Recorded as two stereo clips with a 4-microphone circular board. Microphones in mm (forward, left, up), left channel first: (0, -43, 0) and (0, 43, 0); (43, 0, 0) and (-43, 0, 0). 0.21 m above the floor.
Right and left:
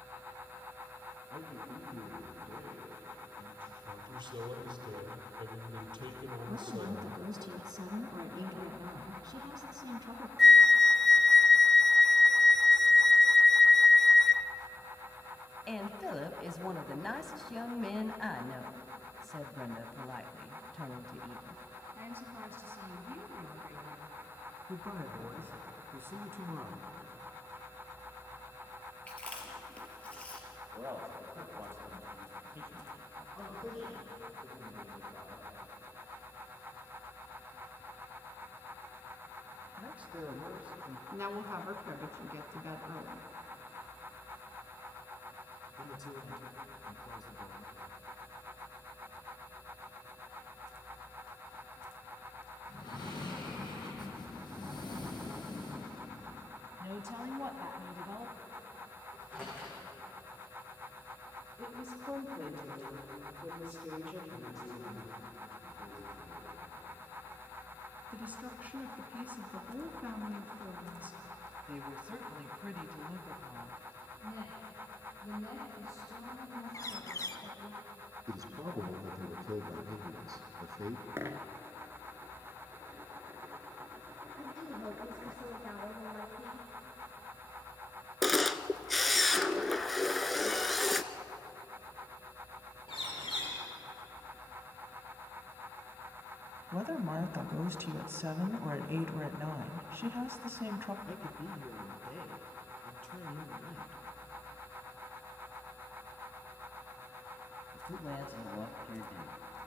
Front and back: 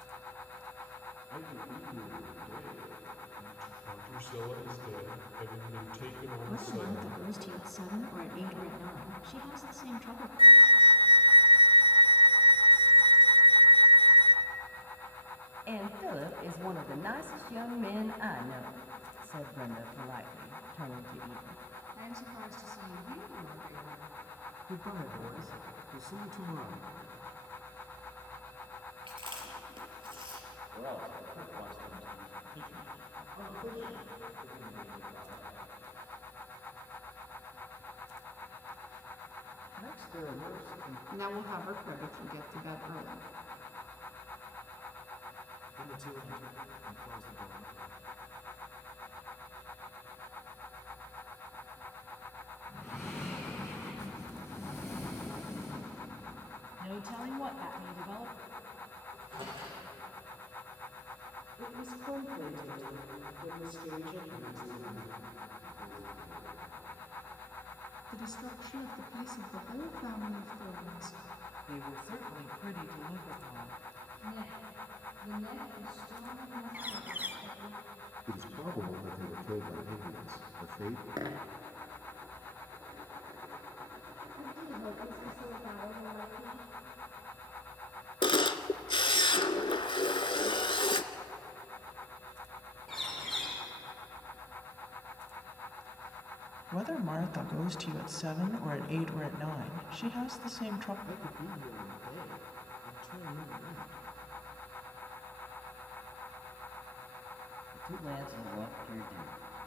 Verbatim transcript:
I believe you were there. Talk Priscilla instead, having been taken on the side. What goes to at seven or at eight right now? She has the same trouble. And Philip is one of the nicest young men I know, said Brenda politely, turning to Edith. I am surprised to see you here, Brenda. Goodbye, boys. We'll see you tomorrow. Well, next there are words. Now we'll have our credits and get to bed early. No telling what that may develop. It was fun playing when the strange evidence the destruction of the place of the whole family of Thorns. They were certainly pretty to look upon. Net. The net is strong enough to It is probable that they were killed by Indians. A fate. I do hope this is so valid and likely. Whether Martha goes to you at seven or at eight or at nine, she has the same trouble. I could be here in a day. I'll tell you now. The two lads unlocked your dinner.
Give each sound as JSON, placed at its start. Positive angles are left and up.
{"t": 1.3, "sound": "a man speaking", "azimuth_deg": -90, "distance_m": 5.0}
{"t": 3.8, "sound": "a man speaking", "azimuth_deg": 75, "distance_m": 4.0}
{"t": 6.5, "sound": "a woman speaking", "azimuth_deg": 90, "distance_m": 2.5}
{"t": 10.4, "sound": "a flute", "azimuth_deg": -175, "distance_m": 0.7}
{"t": 15.7, "sound": "a woman speaking", "azimuth_deg": -175, "distance_m": 1.0}
{"t": 21.9, "sound": "a woman speaking", "azimuth_deg": 140, "distance_m": 2.0}
{"t": 24.7, "sound": "a man speaking", "azimuth_deg": 150, "distance_m": 2.5}
{"t": 29.1, "sound": "chewing", "azimuth_deg": -165, "distance_m": 3.5}
{"t": 30.7, "sound": "a man speaking", "azimuth_deg": 150, "distance_m": 5.0}
{"t": 33.4, "sound": "a man speaking", "azimuth_deg": -175, "distance_m": 9.5}
{"t": 39.8, "sound": "a man speaking", "azimuth_deg": 40, "distance_m": 1.7}
{"t": 41.1, "sound": "a woman speaking", "azimuth_deg": 140, "distance_m": 1.8}
{"t": 45.8, "sound": "a man speaking", "azimuth_deg": -80, "distance_m": 2.0}
{"t": 52.7, "sound": "breathing", "azimuth_deg": -60, "distance_m": 7.0}
{"t": 56.8, "sound": "a woman speaking", "azimuth_deg": 115, "distance_m": 1.3}
{"t": 59.1, "sound": "a microwave", "azimuth_deg": -165, "distance_m": 10.0}
{"t": 61.6, "sound": "a woman speaking", "azimuth_deg": 170, "distance_m": 6.5}
{"t": 64.3, "sound": "a man speaking", "azimuth_deg": -135, "distance_m": 8.0}
{"t": 68.1, "sound": "a woman speaking", "azimuth_deg": 25, "distance_m": 2.5}
{"t": 71.7, "sound": "a woman speaking", "azimuth_deg": 35, "distance_m": 1.2}
{"t": 74.2, "sound": "a woman speaking", "azimuth_deg": -140, "distance_m": 6.0}
{"t": 76.7, "sound": "a bird", "azimuth_deg": -115, "distance_m": 0.9}
{"t": 78.3, "sound": "a man speaking", "azimuth_deg": 125, "distance_m": 2.5}
{"t": 81.2, "sound": "a dropped coin", "azimuth_deg": 150, "distance_m": 1.5}
{"t": 84.3, "sound": "a woman speaking", "azimuth_deg": -170, "distance_m": 2.5}
{"t": 88.2, "sound": "a camera shutter", "azimuth_deg": 0, "distance_m": 0.8}
{"t": 92.9, "sound": "a bird", "azimuth_deg": -85, "distance_m": 6.0}
{"t": 96.7, "sound": "a woman speaking", "azimuth_deg": 100, "distance_m": 1.1}
{"t": 101.0, "sound": "a man speaking", "azimuth_deg": -25, "distance_m": 2.0}
{"t": 107.7, "sound": "a man speaking", "azimuth_deg": -125, "distance_m": 1.2}